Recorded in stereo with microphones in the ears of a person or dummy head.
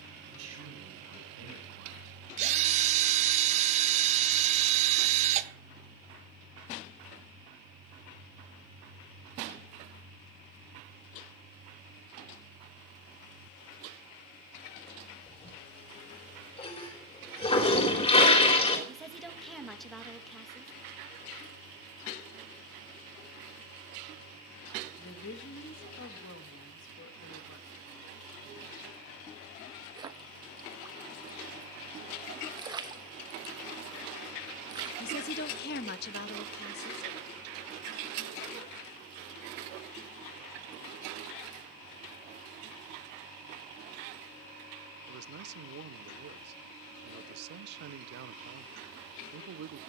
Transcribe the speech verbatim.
About old castles. The visions of romance were over. He says he don't care much about old castles. It was nice and warm in the woods, and with the sun shining down upon them, Twinkle Wiggle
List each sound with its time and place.
0.3 s a man speaking: 80° right, 8 m
2.4 s a drill: 40° right (ahead or behind), 1.5 m
15.3 s a toilet flushing: 30° left (ahead or behind), 3 m
18.9 s a woman speaking: centre (ahead or behind), 1.6 m
25.0 s a woman speaking: 65° left (ahead or behind), 1.6 m
29.9 s a splash: 25° right (ahead or behind), 1.2 m
35.0 s a woman speaking: 55° left (ahead or behind), 0.8 m
45.1 s a man speaking: 60° right (ahead or behind), 0.9 m